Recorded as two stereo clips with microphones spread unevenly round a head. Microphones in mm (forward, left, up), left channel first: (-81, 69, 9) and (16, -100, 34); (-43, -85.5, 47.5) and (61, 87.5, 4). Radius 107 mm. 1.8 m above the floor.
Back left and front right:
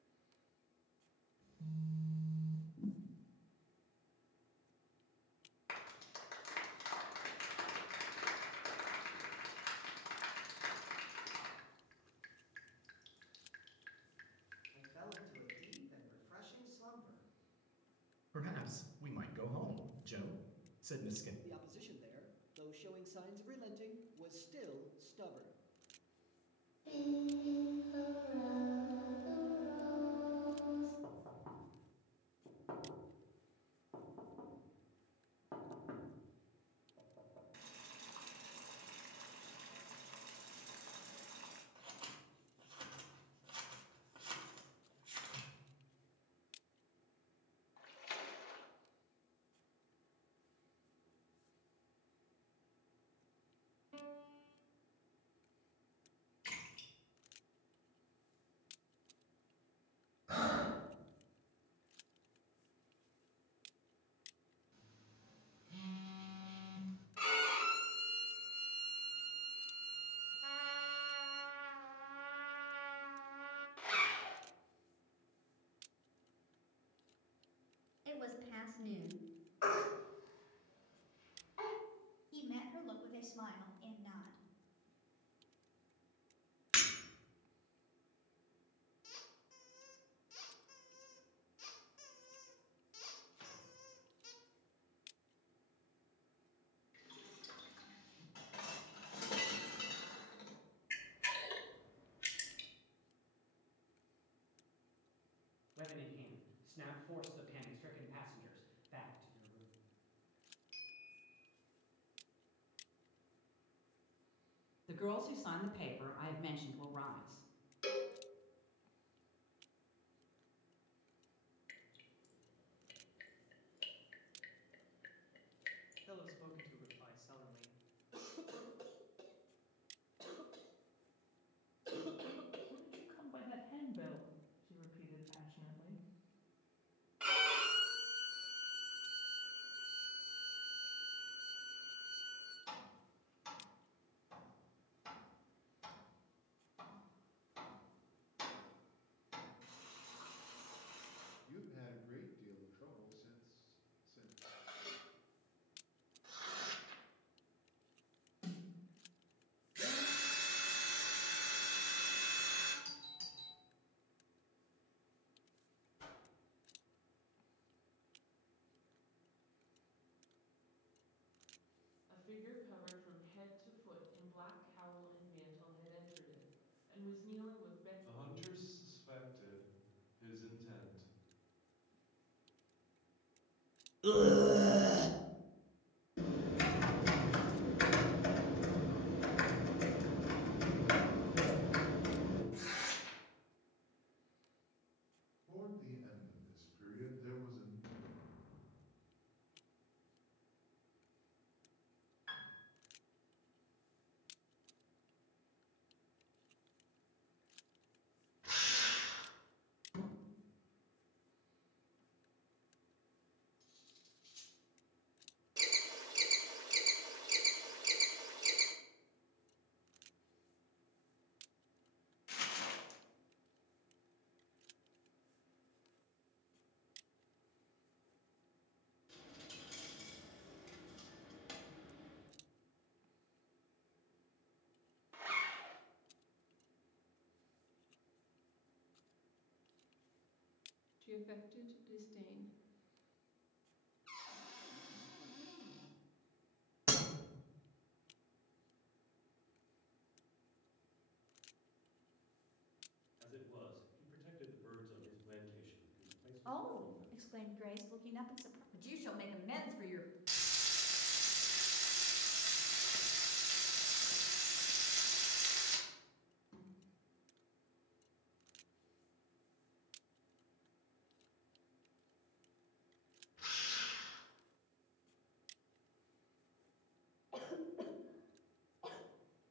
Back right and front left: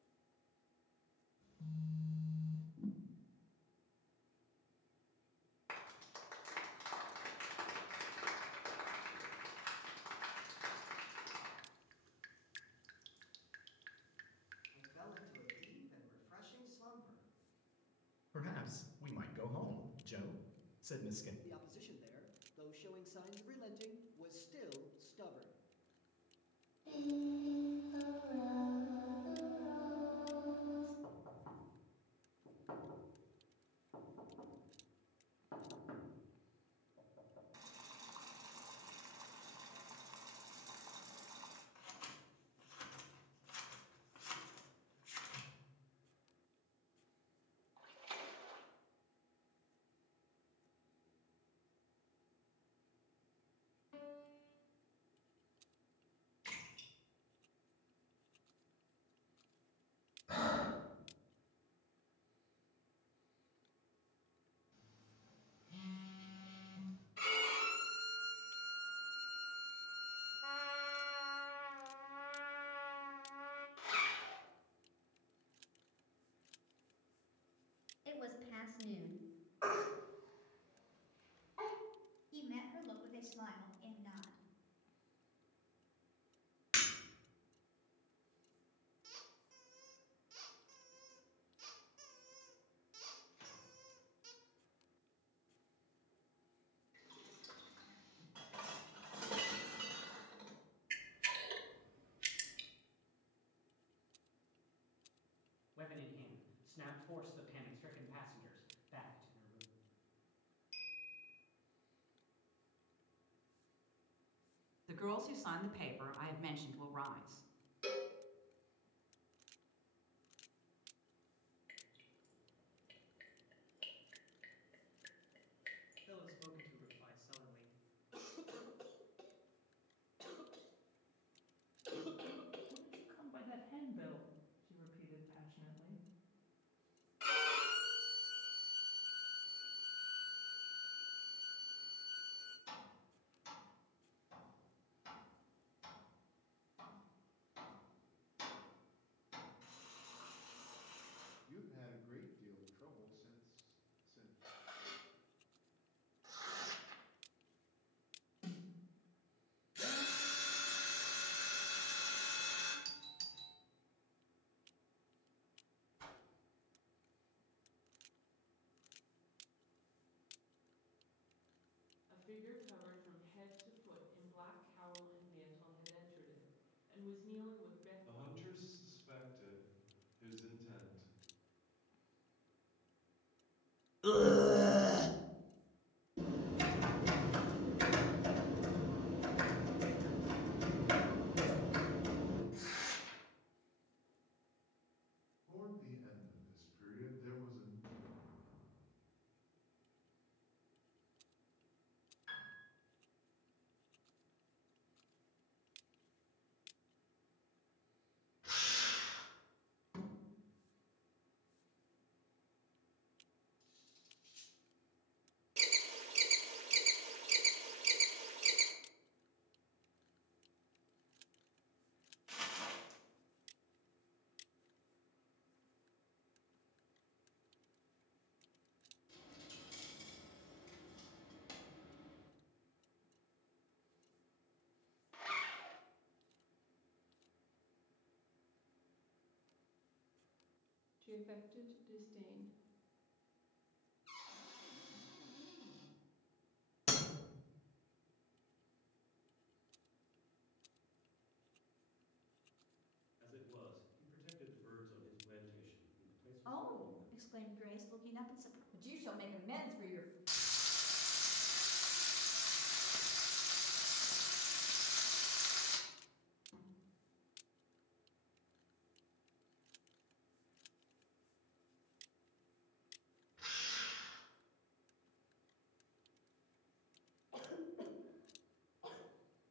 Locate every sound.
1.4 s a phone buzzing: 100° right, 1.6 m
2.8 s a thud: 165° left, 1.2 m
5.7 s a clap: 160° left, 1.7 m
11.6 s dripping: 30° left, 0.5 m
14.7 s a man speaking: 120° right, 2.5 m
18.3 s a man speaking: 85° right, 1.1 m
21.4 s a man speaking: 95° right, 0.7 m
26.9 s singing: straight behind, 3 m
31.0 s knocking: 135° right, 1.9 m
37.5 s boiling: 20° right, 0.7 m
41.8 s scissors: 125° right, 1.0 m
47.8 s a splash: 130° left, 0.9 m
53.9 s a piano: 120° right, 1.4 m
56.4 s a splash: 160° left, 2 m
60.3 s breathing: 105° right, 1.8 m
64.7 s a phone buzzing: 85° right, 1.4 m
67.2 s a violin: 155° right, 3.5 m
70.4 s a trumpet: 50° right, 0.6 m
73.8 s a zipper: 155° right, 1.0 m
78.0 s a woman speaking: 85° right, 1.2 m
79.6 s a baby crying: 165° left, 3 m
82.3 s a woman speaking: 175° right, 1.9 m
86.7 s breaking glass: 135° right, 1.9 m
89.0 s a squeak: 100° left, 0.7 m
93.3 s a gunshot: 175° right, 1.7 m
96.9 s boiling: 170° left, 2.5 m
98.3 s dishes clattering: 150° left, 1.5 m
100.9 s a camera shutter: 40° left, 0.6 m
105.8 s a man speaking: 100° right, 1.7 m
110.7 s a clink: 90° right, 1.8 m
114.9 s a woman speaking: 50° left, 0.9 m
117.8 s a cowbell: 140° left, 2 m
121.7 s dripping: 160° left, 0.8 m
126.1 s a man speaking: 165° right, 1.7 m
128.1 s a cough: 60° right, 0.7 m
132.7 s a woman speaking: 175° right, 1.0 m
137.2 s a violin: 140° right, 1.3 m
142.7 s tapping: 150° right, 2.5 m
149.6 s boiling: 105° right, 3.5 m
151.5 s a man speaking: 165° left, 0.9 m
154.4 s dishes clattering: 170° right, 1.4 m
156.2 s tearing paper: 20° right, 0.6 m
158.4 s a snare drum: 160° right, 3.5 m
159.8 s a drill: 80° right, 1.3 m
162.8 s a doorbell: 20° left, 0.8 m
166.0 s a whoosh: 55° left, 1.0 m
172.1 s a woman speaking: 170° right, 2.5 m
178.0 s a man speaking: 170° right, 3.5 m
184.0 s a scream: 50° right, 0.8 m
186.2 s typing on a keyboard: 130° left, 1.8 m
192.5 s tearing paper: 160° right, 2.5 m
195.5 s a man speaking: 115° right, 3.5 m
197.8 s an explosion: 160° left, 0.8 m
202.3 s a piano: 135° right, 4 m
208.4 s a drill: 140° right, 4 m
209.9 s a thud: 165° left, 2.5 m
213.6 s cutlery clinking: 170° right, 2.5 m
215.6 s an alarm: 15° left, 0.6 m
222.3 s crumpling: 155° left, 0.7 m
229.1 s a dropped coin: 135° right, 1.3 m
235.1 s a zipper: 90° right, 0.5 m
241.0 s a woman speaking: 150° left, 1.0 m
244.1 s a cupboard door: 150° right, 1.4 m
246.9 s breaking glass: 120° right, 1.2 m
253.2 s a man speaking: 150° right, 3.5 m
256.4 s a woman speaking: 145° right, 1.5 m
258.7 s a woman speaking: 135° left, 1.4 m
260.3 s frying: 85° right, 1.3 m
266.5 s a thud: 170° right, 2.5 m
273.4 s a drill: 160° left, 1.7 m
277.3 s a cough: 150° right, 1.7 m